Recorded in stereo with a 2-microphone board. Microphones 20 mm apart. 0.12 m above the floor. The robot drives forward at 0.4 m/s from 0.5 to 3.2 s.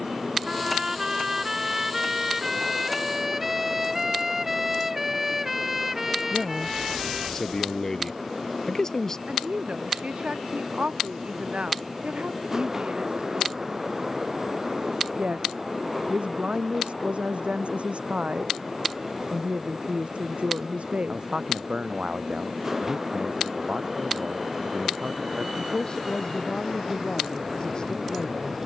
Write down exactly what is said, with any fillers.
Well, said the young lady, I guess there was... And do you know, she attracts me awfully even now. Yet how easy it is. Yes, his blindness was as dense as his hide, and he had refused to endure his fate. I was talking to Byrne a while ago. He claims that the logical world is an intelligent person. First it was the body of the water as it slipped lightly.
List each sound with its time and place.
0.5 s a trumpet: 25° right (ahead or behind); by 7.3 s 15° right (ahead or behind)
6.3 s a man speaking: 25° left (ahead or behind)
9.3 s a woman speaking: 65° right (ahead or behind)
15.2 s a woman speaking: 80° right
21.1 s a man speaking: 40° right (ahead or behind)
25.6 s a woman speaking: 40° left (ahead or behind)